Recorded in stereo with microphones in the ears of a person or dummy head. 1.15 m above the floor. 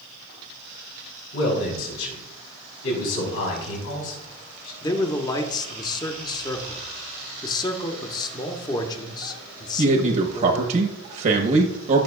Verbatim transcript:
Well then, said she, it was so I came also. They were the lights of a certain circle, the circle of small fortunes. You had neither property, family, or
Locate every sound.
1.3 s a man speaking: 80° left, 4 m
4.8 s a man speaking: 20° left (ahead or behind), 1.0 m
9.8 s a man speaking: 50° right (ahead or behind), 1.0 m